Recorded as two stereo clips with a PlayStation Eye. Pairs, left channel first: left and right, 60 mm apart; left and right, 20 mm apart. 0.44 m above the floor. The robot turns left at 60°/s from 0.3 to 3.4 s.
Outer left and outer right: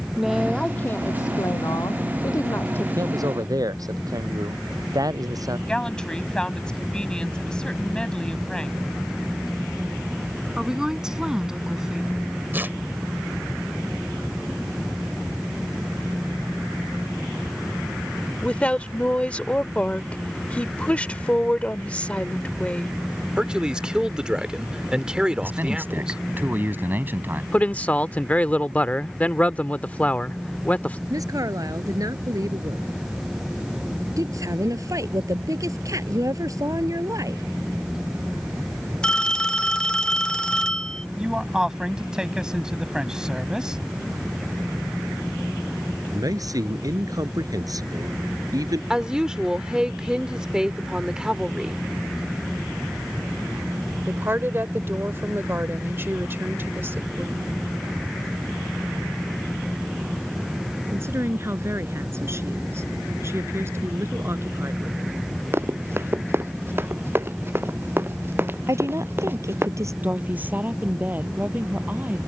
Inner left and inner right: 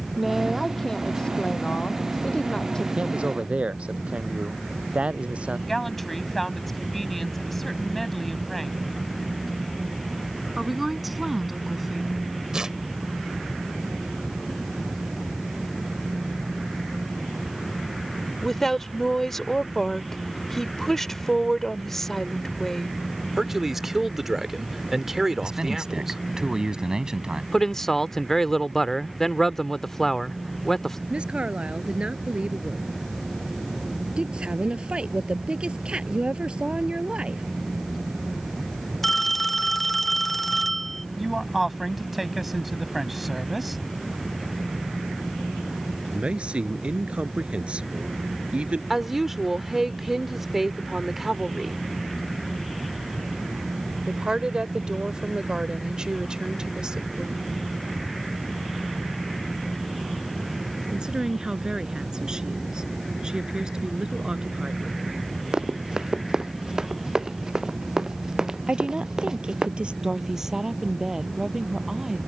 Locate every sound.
0.2 s a woman speaking: 175° right; by 2.9 s 30° left
3.0 s a man speaking: 70° right (ahead or behind); by 5.6 s 80° right
5.7 s a woman speaking: 15° left (ahead or behind)
10.6 s a woman speaking: 10° right (ahead or behind)
12.5 s tearing paper: 35° right (ahead or behind)
18.4 s a woman speaking: 20° left (ahead or behind)
23.4 s a man speaking: 15° right (ahead or behind)
25.4 s a man speaking: 35° right (ahead or behind)
27.5 s a man speaking: 25° left (ahead or behind)
31.1 s a woman speaking: 70° right (ahead or behind)
34.2 s a woman speaking: 65° right (ahead or behind)
39.0 s a phone ringing: 15° left (ahead or behind)
41.2 s a man speaking: 10° right (ahead or behind)
46.1 s a man speaking: 75° right (ahead or behind)
48.9 s a woman speaking: 15° right (ahead or behind)
54.1 s a woman speaking: 40° right (ahead or behind)
60.9 s a woman speaking: 45° right (ahead or behind)
65.5 s running footsteps: 40° right (ahead or behind); by 69.7 s 35° right (ahead or behind)
68.7 s a woman speaking: 55° right (ahead or behind)
70.0 s a woman speaking: 30° right (ahead or behind)